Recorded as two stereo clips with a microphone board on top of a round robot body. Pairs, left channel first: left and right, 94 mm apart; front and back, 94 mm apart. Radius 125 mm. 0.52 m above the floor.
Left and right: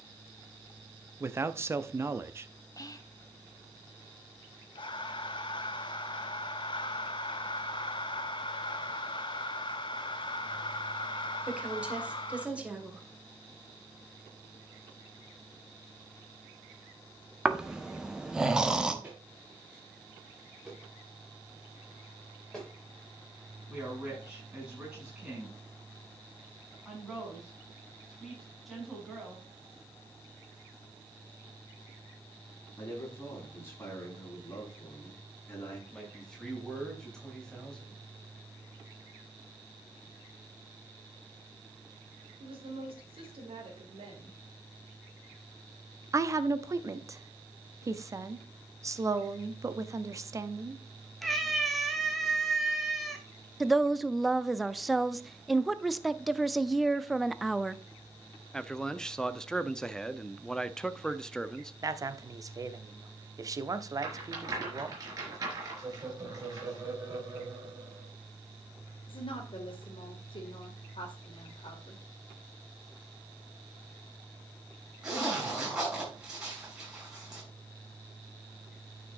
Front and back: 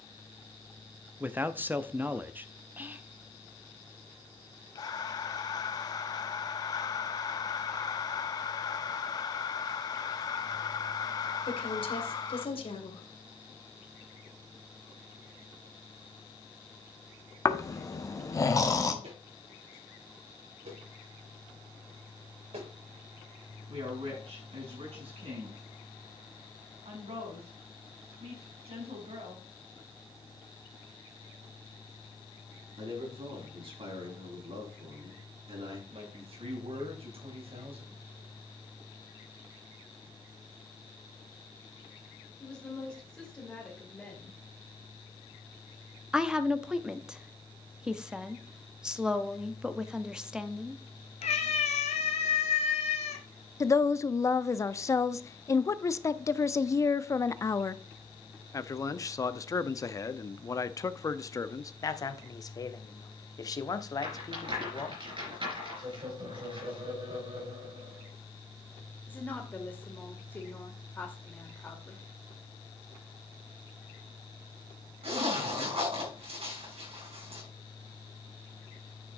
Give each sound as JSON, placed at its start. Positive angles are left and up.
{"t": 1.2, "sound": "a man speaking", "azimuth_deg": -130, "distance_m": 0.8}
{"t": 2.8, "sound": "whispering", "azimuth_deg": 120, "distance_m": 1.1}
{"t": 4.8, "sound": "breathing", "azimuth_deg": 50, "distance_m": 0.6}
{"t": 11.5, "sound": "a woman speaking", "azimuth_deg": -15, "distance_m": 2.5}
{"t": 17.4, "sound": "snoring", "azimuth_deg": -15, "distance_m": 1.4}
{"t": 19.0, "sound": "footsteps", "azimuth_deg": -165, "distance_m": 6.0}
{"t": 23.7, "sound": "a woman speaking", "azimuth_deg": -170, "distance_m": 6.5}
{"t": 26.9, "sound": "a woman speaking", "azimuth_deg": 180, "distance_m": 5.0}
{"t": 32.8, "sound": "a man speaking", "azimuth_deg": 155, "distance_m": 5.0}
{"t": 35.9, "sound": "a man speaking", "azimuth_deg": 175, "distance_m": 3.5}
{"t": 42.4, "sound": "a woman speaking", "azimuth_deg": -80, "distance_m": 3.0}
{"t": 46.1, "sound": "a woman speaking", "azimuth_deg": -105, "distance_m": 1.0}
{"t": 51.2, "sound": "a cat meowing", "azimuth_deg": 0, "distance_m": 1.0}
{"t": 53.6, "sound": "a woman speaking", "azimuth_deg": 0, "distance_m": 0.7}
{"t": 58.5, "sound": "a man speaking", "azimuth_deg": 10, "distance_m": 0.8}
{"t": 61.8, "sound": "a man speaking", "azimuth_deg": -45, "distance_m": 1.1}
{"t": 64.0, "sound": "a rattle", "azimuth_deg": -145, "distance_m": 4.0}
{"t": 65.8, "sound": "laughter", "azimuth_deg": -155, "distance_m": 4.0}
{"t": 69.1, "sound": "a woman speaking", "azimuth_deg": 70, "distance_m": 2.0}
{"t": 75.0, "sound": "a zipper", "azimuth_deg": -170, "distance_m": 6.0}